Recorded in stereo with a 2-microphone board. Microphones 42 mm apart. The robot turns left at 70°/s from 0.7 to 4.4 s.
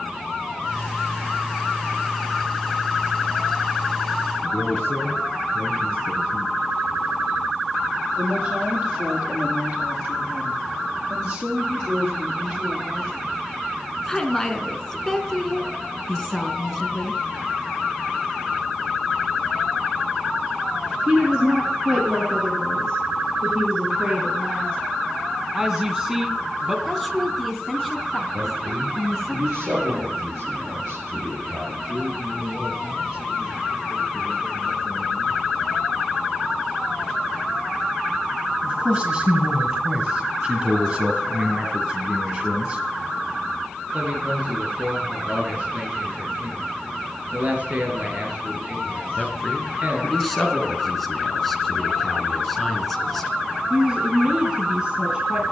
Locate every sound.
4.4 s a man speaking: 40° left (ahead or behind), 2.0 m
8.2 s a woman speaking: 40° right (ahead or behind), 7 m
14.1 s a woman speaking: 10° left (ahead or behind), 1.8 m
21.0 s a woman speaking: 30° right (ahead or behind), 2 m
25.5 s a woman speaking: 15° right (ahead or behind), 1.4 m
26.9 s a woman speaking: centre (ahead or behind), 1.8 m
28.3 s a man speaking: 75° right (ahead or behind), 5 m
31.8 s a man speaking: 40° right (ahead or behind), 5 m
38.6 s a man speaking: 25° right (ahead or behind), 1.7 m
43.9 s a man speaking: 40° right (ahead or behind), 3 m
49.2 s a man speaking: 5° left (ahead or behind), 2.5 m
53.7 s a woman speaking: 25° right (ahead or behind), 1.9 m